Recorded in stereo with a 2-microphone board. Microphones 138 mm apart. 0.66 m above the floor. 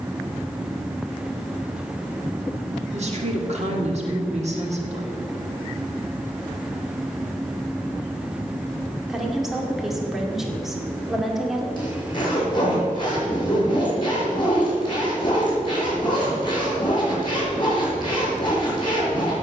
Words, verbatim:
This trait of kindness moved me sensibly. Cutting himself a piece of bread and cheese, lamenting at it.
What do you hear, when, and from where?
2.9 s a woman speaking: 55° right (ahead or behind), 1.9 m
9.1 s a woman speaking: 5° right (ahead or behind), 2 m
11.8 s a zipper: 35° left (ahead or behind), 5.5 m